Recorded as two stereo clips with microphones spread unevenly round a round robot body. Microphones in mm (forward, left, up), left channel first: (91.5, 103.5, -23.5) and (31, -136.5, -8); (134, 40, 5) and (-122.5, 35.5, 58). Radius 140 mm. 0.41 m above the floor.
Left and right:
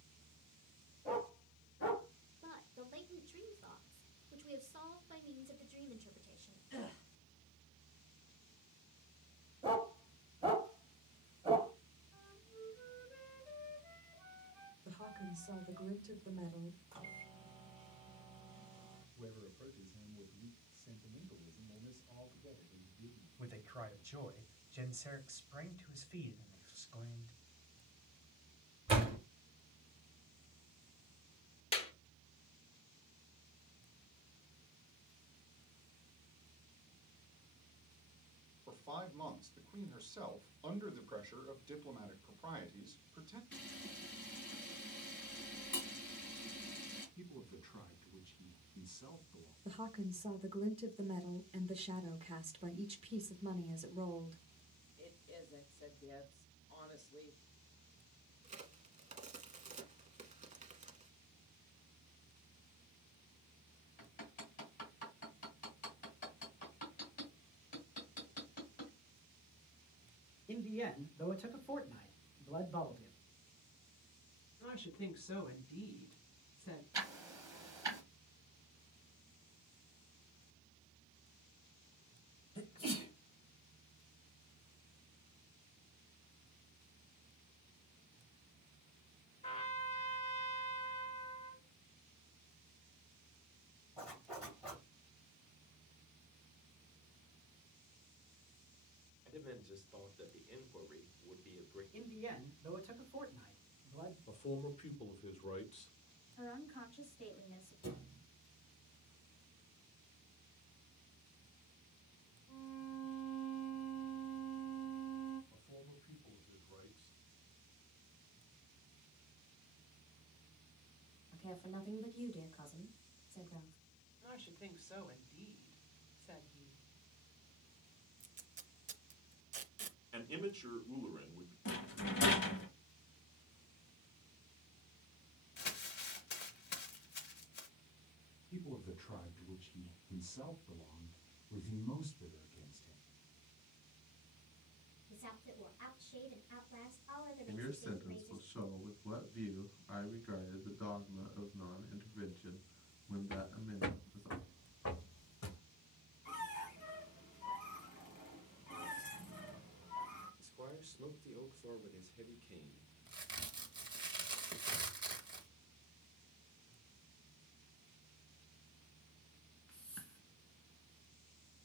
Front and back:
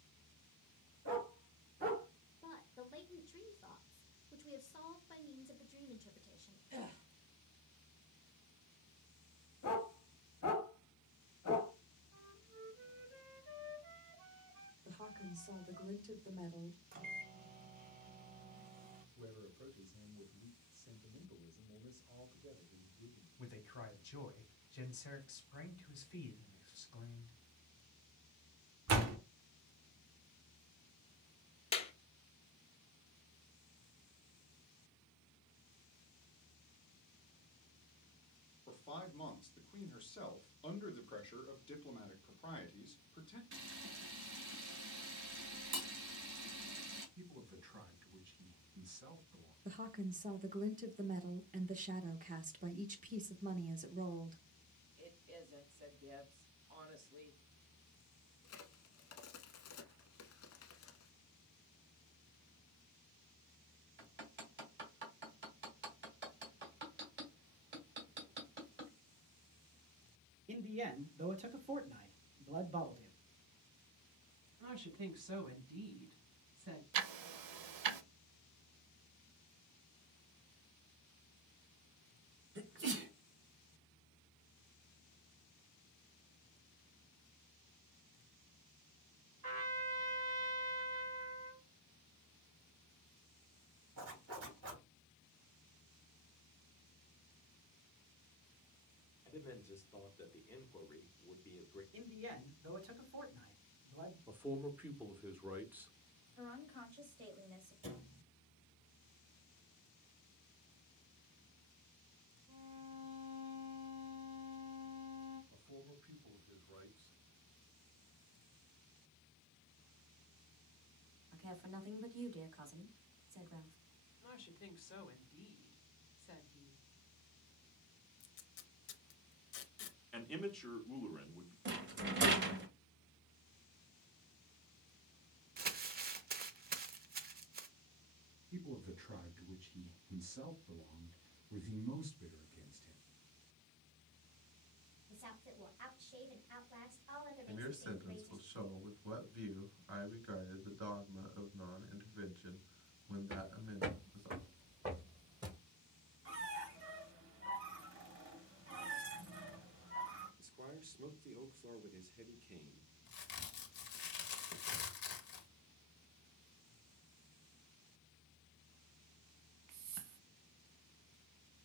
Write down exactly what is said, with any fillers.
But the latent dream thoughts, which we have solved by means of the dream interpretation. The Hawkins saw the glint of the metal. Whoever approaches him with weak sentimentalism will miss altogether his beauty. With a cry of joy, Genseric sprang to his feet and exclaimed, For five months, the Queen herself, under the pressure of diplomatic proprieties, protected people of the tribe to which he himself belonged. The Hawkins saw the glint of the metal and the shadow cast by each piece of money as it rolled. It isn't, said Debs, honestly. In the end, though it took a fortnight, blood bubbled him. I should think so, indeed, said... Just thought that the inquiry would be a great... In the end, though it took a fortnight, blood... A former pupil of his writes... Her unconscious stateliness... A former pupil of his writes... I care for nothing but you, dear cousin, said Ralph. I should think so, indeed, said he. An immature Ulleran would be... People of the tribe to which he himself belonged were the most bitter against him. This outfit will outshade and outlast all other races. And your sentence will show with what view I regarded the dogma of non-intervention when that amendment was on. Squire smote the oak floor with his heavy cane.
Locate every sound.
1.1 s a dog barking: 165° left, 1.6 m; by 2.1 s 115° left, 1.3 m
2.4 s a woman speaking: 55° right, 0.9 m
6.7 s a gasp: 120° left, 2 m
9.6 s a dog barking: 35° right, 1.5 m
12.1 s a flute: 165° left, 1.2 m
14.8 s a woman speaking: 130° right, 1.4 m
16.9 s a microwave: 150° right, 0.6 m
19.1 s a man speaking: 165° left, 1.6 m
23.4 s a man speaking: 25° right, 1.8 m
28.9 s a door slam: 175° right, 1.0 m
31.7 s a clap: 30° left, 0.8 m
38.7 s a man speaking: 35° right, 1.5 m
43.5 s a camera shutter: 160° left, 3 m
47.2 s a man speaking: 150° left, 3.5 m
49.6 s a woman speaking: 140° right, 0.8 m
55.0 s a woman speaking: 130° left, 3.5 m
58.4 s a crack: 40° right, 0.8 m
64.0 s hammering: 130° left, 1.9 m
70.5 s a man speaking: 135° left, 1.0 m
74.6 s a woman speaking: 145° left, 3 m
76.9 s ticking: 175° left, 0.6 m
82.5 s a sneeze: 135° left, 1.8 m
89.4 s a trumpet: 145° left, 2 m
94.0 s a zipper: 165° left, 2 m
99.2 s a man speaking: 10° right, 1.2 m
101.9 s a man speaking: 165° right, 1.5 m
104.3 s a man speaking: 80° left, 0.9 m
106.4 s a woman speaking: 140° left, 3 m
107.8 s a thud: 140° left, 4 m
112.5 s a violin: 120° left, 2.0 m
115.5 s a man speaking: 150° left, 2.5 m
121.3 s a woman speaking: 145° left, 1.7 m
124.2 s a woman speaking: 20° right, 1.6 m
128.2 s tape being pulled: 40° right, 0.6 m
130.1 s a man speaking: 50° right, 1.3 m
131.7 s a rattle: 130° left, 0.9 m
135.6 s crumpling: 120° left, 0.7 m
138.5 s a man speaking: 145° left, 2.5 m
145.1 s a woman speaking: 125° left, 2.5 m
147.5 s a man speaking: 160° left, 2.5 m
153.3 s footsteps: 135° left, 2 m; by 155.6 s 105° left, 1.2 m
156.2 s a squeak: 135° left, 1.8 m
160.4 s a man speaking: 140° right, 0.9 m
163.1 s a crack: 30° right, 1.1 m
169.7 s a whoosh: 165° left, 0.7 m